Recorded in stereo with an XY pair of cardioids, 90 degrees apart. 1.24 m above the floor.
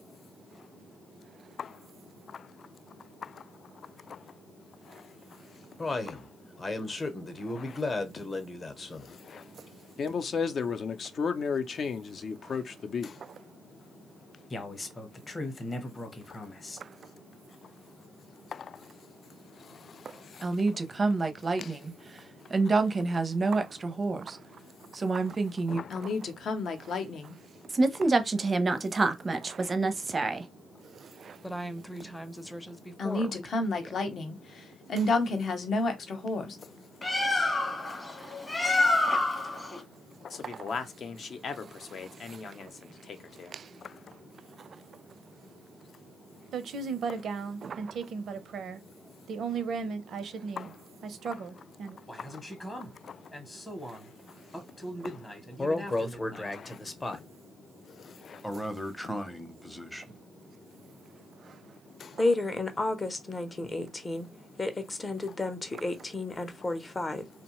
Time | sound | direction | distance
5.8 | a man speaking | 35° left | 0.8 m
10.0 | a man speaking | 55° left | 0.5 m
14.5 | a man speaking | 30° left | 1.0 m
20.4 | a woman speaking | 35° right | 0.5 m
25.9 | a woman speaking | 60° left | 0.7 m
27.7 | a woman speaking | 30° right | 0.6 m
31.4 | a woman speaking | 5° left | 0.6 m
33.0 | a woman speaking | 55° left | 0.8 m
37.0 | a bird | 20° left | 1.0 m
40.3 | a man speaking | 55° left | 0.6 m
46.5 | a woman speaking | 65° right | 0.6 m
52.1 | a man speaking | 15° left | 0.8 m
55.6 | a man speaking | 25° left | 0.8 m
58.4 | a man speaking | 5° left | 0.7 m
62.2 | a woman speaking | 25° left | 0.6 m